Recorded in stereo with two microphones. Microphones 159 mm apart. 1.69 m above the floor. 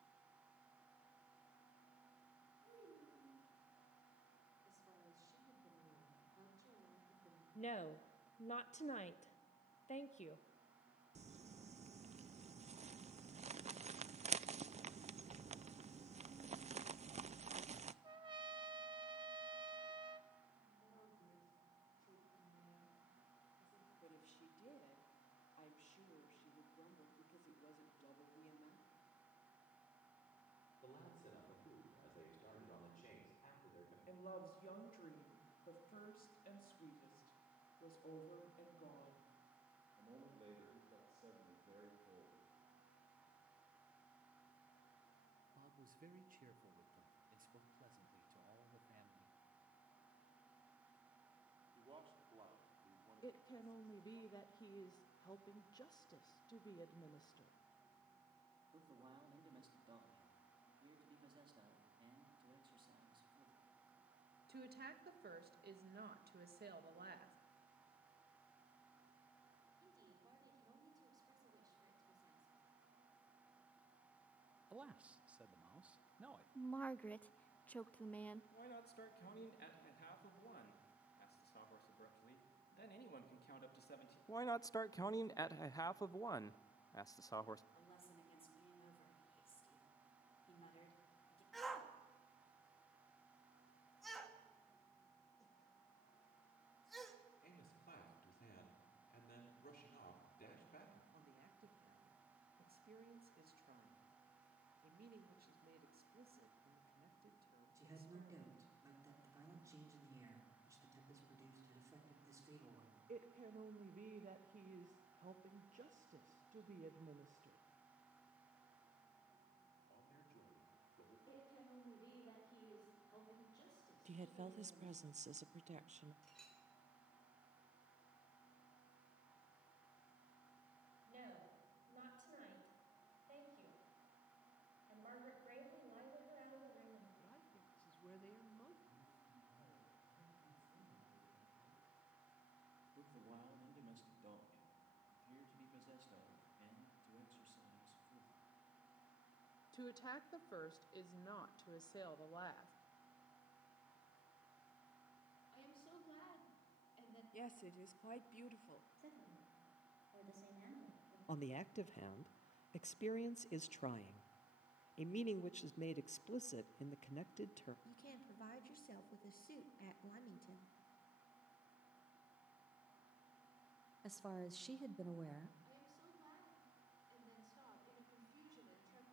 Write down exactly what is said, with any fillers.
No, not tonight. Thank you. But if she did, I'm sure she would grumble because it wasn't double the amount. The lad set up a food as they started on the chase after their company. And love's young dream, the first and sweetest, was over and gone. A moment later, it got suddenly very cold. Bob was very cheerful with them and spoke pleasantly to all the family. He watched blood. It can only be that he is helping justice to be administered. Both the wild and domestic dog appear to be possessed of and to exercise freely. To attack the first is not to assail the last. Indeed, barley can only to express a wish for it to be satisfied. Alas, said the mouse. No, I... Margaret, choked the man. Why not start counting at half of one? Asked the sawhorse abruptly. Then anyone can count up to seventeen. Why not start counting at a half of one? Asked the sawhorse. A lesson against being over hasty, he muttered. Ah! Ah! Amos clasped his hand, and then, rushing off, dashed back. On the active end, experience is trying, a meaning which is made explicit in the connected term. She has no doubt, like that violent change in the air, which the tempest produced had affected this fatal one. It can only be that he is helping justice to be administered. On their journey, it can only be that he is helping justice. She had felt his presence as a protection. No, not tonight. Thank you. And Margaret gravely lighted her out of the room. I think this is where they are most. Both the wild and domestic dog appear to be possessed of and to exercise freely. To attack the first is not to assail the last. I am so glad. And then yes, it is quite beautiful. Secondly, or the same animal. On the active hand, experience is trying, a meaning which is made explicit in the connected term. You can provide yourself with a suit at Lymington. As far as she had been aware,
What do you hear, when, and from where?
2.6 s a child speaking: 45° right (ahead or behind), 9 m
4.7 s a woman speaking: 20° right (ahead or behind), 4.5 m
7.5 s a woman speaking: 45° left (ahead or behind), 0.7 m
11.2 s crumpling: 45° right (ahead or behind), 0.5 m
18.0 s a trumpet: 30° right (ahead or behind), 0.9 m
20.6 s a woman speaking: 25° left (ahead or behind), 6 m
24.0 s a woman speaking: 45° left (ahead or behind), 2.5 m
30.8 s a man speaking: 45° left (ahead or behind), 6 m
34.1 s a woman speaking: 60° left (ahead or behind), 3 m
40.0 s a man speaking: 40° right (ahead or behind), 3.5 m
45.5 s a man speaking: 60° right (ahead or behind), 1.6 m
51.8 s a man speaking: 35° right (ahead or behind), 3.5 m
53.2 s a woman speaking: 25° left (ahead or behind), 0.8 m
58.7 s a man speaking: 30° right (ahead or behind), 3.5 m
64.5 s a woman speaking: 80° right, 2.0 m
69.8 s a woman speaking: 25° right (ahead or behind), 5.5 m
74.7 s a man speaking: 10° right (ahead or behind), 0.8 m
76.5 s a woman speaking: 10° left (ahead or behind), 0.5 m
78.5 s a man speaking: 80° left, 3 m
84.3 s a man speaking: 20° left (ahead or behind), 0.5 m
87.7 s a woman speaking: 35° left (ahead or behind), 5 m
91.5 s a shout: centre (ahead or behind), 3.5 m
97.4 s a man speaking: 70° left (ahead or behind), 4 m
101.1 s a man speaking: 70° right (ahead or behind), 2.5 m
107.8 s a man speaking: 20° right (ahead or behind), 5 m
113.1 s a woman speaking: 50° right (ahead or behind), 1.3 m
119.9 s a man speaking: 80° left, 4.5 m
121.3 s a woman speaking: 25° left (ahead or behind), 5 m
124.0 s a woman speaking: 45° right (ahead or behind), 0.7 m
126.2 s a clink: 5° left (ahead or behind), 4 m
131.1 s a woman speaking: 55° right (ahead or behind), 7 m
137.2 s a man speaking: 10° left (ahead or behind), 2 m
138.9 s a man speaking: 25° right (ahead or behind), 8.5 m
142.9 s a man speaking: 50° right (ahead or behind), 3.5 m
149.7 s a woman speaking: 25° left (ahead or behind), 1.0 m
155.5 s a woman speaking: 35° left (ahead or behind), 5.5 m
157.3 s a woman speaking: 55° left (ahead or behind), 0.9 m
159.0 s a woman speaking: 70° right (ahead or behind), 4.5 m
161.3 s a man speaking: 45° left (ahead or behind), 0.5 m
167.8 s a woman speaking: 65° left (ahead or behind), 1.8 m
174.0 s a woman speaking: centre (ahead or behind), 1.1 m
175.7 s a woman speaking: 25° right (ahead or behind), 4.5 m